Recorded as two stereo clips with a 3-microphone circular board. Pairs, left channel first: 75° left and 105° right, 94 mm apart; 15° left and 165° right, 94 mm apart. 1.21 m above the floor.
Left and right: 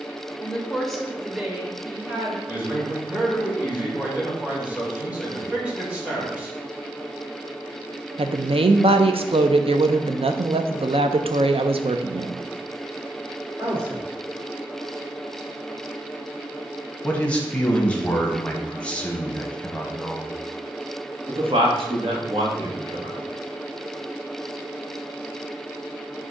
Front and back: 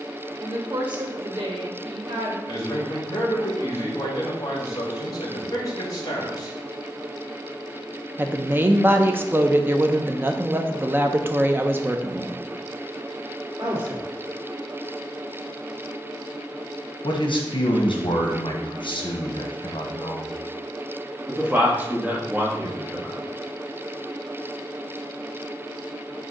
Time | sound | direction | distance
0.4 | a woman speaking | 155° left | 1.4 m
2.5 | a man speaking | 30° right | 2 m
8.2 | a woman speaking | 100° right | 0.6 m
13.6 | a man speaking | 160° right | 2.5 m
17.0 | a man speaking | straight ahead | 1.2 m
21.3 | a man speaking | 90° right | 1.5 m